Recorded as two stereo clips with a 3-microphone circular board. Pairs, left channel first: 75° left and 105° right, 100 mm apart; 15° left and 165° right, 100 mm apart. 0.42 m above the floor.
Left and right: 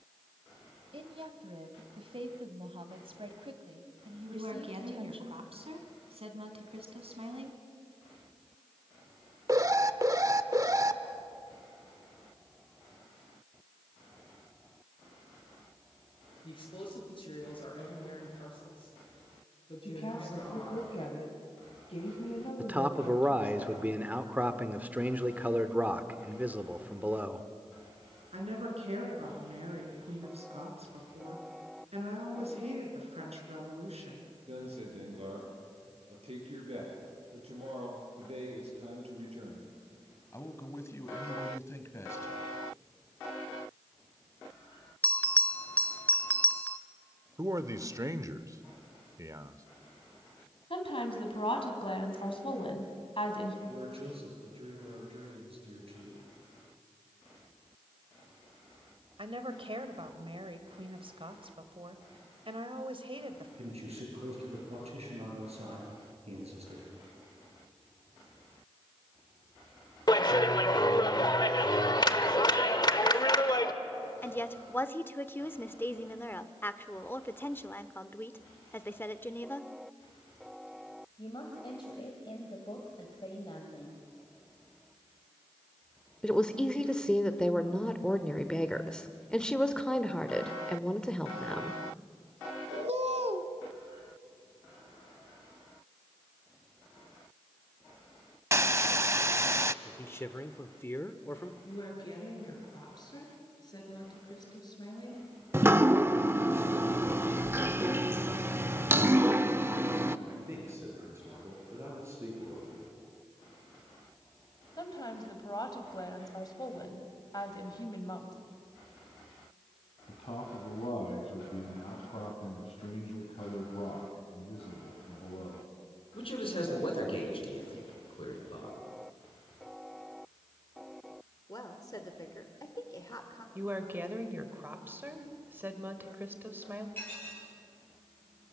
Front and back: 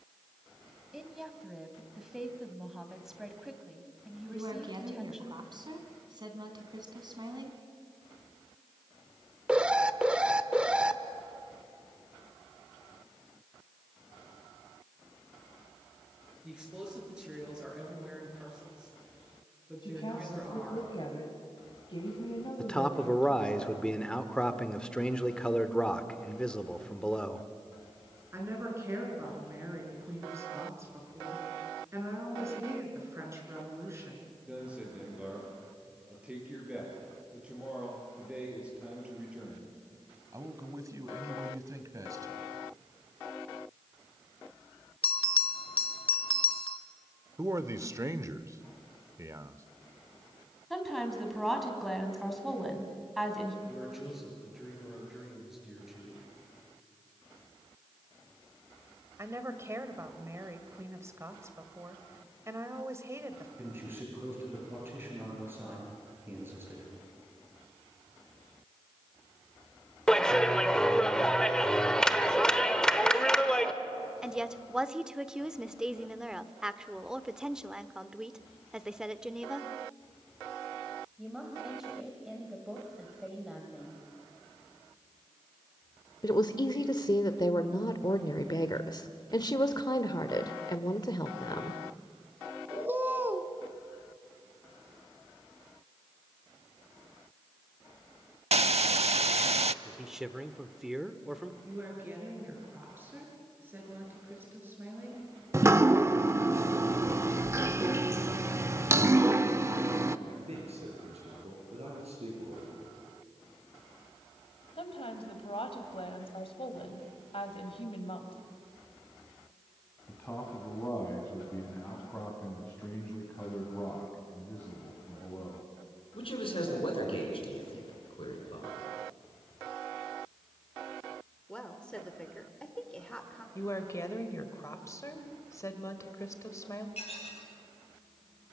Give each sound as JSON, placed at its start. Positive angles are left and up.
{"t": 0.9, "sound": "a woman speaking", "azimuth_deg": -80, "distance_m": 2.0}
{"t": 4.3, "sound": "a woman speaking", "azimuth_deg": -120, "distance_m": 3.0}
{"t": 9.5, "sound": "an alarm", "azimuth_deg": -95, "distance_m": 0.9}
{"t": 16.4, "sound": "a man speaking", "azimuth_deg": 115, "distance_m": 7.5}
{"t": 19.8, "sound": "a woman speaking", "azimuth_deg": 50, "distance_m": 3.0}
{"t": 22.6, "sound": "a man speaking", "azimuth_deg": -55, "distance_m": 1.2}
{"t": 28.3, "sound": "a woman speaking", "azimuth_deg": -100, "distance_m": 6.0}
{"t": 34.5, "sound": "a man speaking", "azimuth_deg": -85, "distance_m": 7.5}
{"t": 40.3, "sound": "a man speaking", "azimuth_deg": 140, "distance_m": 2.0}
{"t": 45.0, "sound": "a bell", "azimuth_deg": 0, "distance_m": 0.9}
{"t": 47.4, "sound": "a man speaking", "azimuth_deg": -130, "distance_m": 0.9}
{"t": 50.7, "sound": "a woman speaking", "azimuth_deg": 105, "distance_m": 3.5}
{"t": 53.6, "sound": "a man speaking", "azimuth_deg": -80, "distance_m": 7.0}
{"t": 59.2, "sound": "a woman speaking", "azimuth_deg": -105, "distance_m": 1.9}
{"t": 63.6, "sound": "a man speaking", "azimuth_deg": -95, "distance_m": 9.0}
{"t": 70.1, "sound": "a clap", "azimuth_deg": 95, "distance_m": 1.1}
{"t": 74.2, "sound": "a woman speaking", "azimuth_deg": 120, "distance_m": 0.9}
{"t": 81.2, "sound": "a woman speaking", "azimuth_deg": 110, "distance_m": 3.0}
{"t": 86.2, "sound": "a woman speaking", "azimuth_deg": -5, "distance_m": 1.0}
{"t": 92.7, "sound": "a bird", "azimuth_deg": -95, "distance_m": 1.2}
{"t": 98.5, "sound": "a hiss", "azimuth_deg": -165, "distance_m": 0.5}
{"t": 99.8, "sound": "a man speaking", "azimuth_deg": 115, "distance_m": 1.0}
{"t": 101.7, "sound": "a woman speaking", "azimuth_deg": 125, "distance_m": 6.5}
{"t": 105.5, "sound": "dripping", "azimuth_deg": -140, "distance_m": 0.6}
{"t": 110.3, "sound": "a man speaking", "azimuth_deg": -170, "distance_m": 6.5}
{"t": 114.8, "sound": "a woman speaking", "azimuth_deg": 30, "distance_m": 3.0}
{"t": 120.1, "sound": "a man speaking", "azimuth_deg": 90, "distance_m": 3.0}
{"t": 126.1, "sound": "a man speaking", "azimuth_deg": 45, "distance_m": 6.0}
{"t": 131.5, "sound": "a woman speaking", "azimuth_deg": 90, "distance_m": 1.6}
{"t": 133.6, "sound": "a woman speaking", "azimuth_deg": -40, "distance_m": 2.0}
{"t": 137.0, "sound": "dishes clattering", "azimuth_deg": 5, "distance_m": 7.0}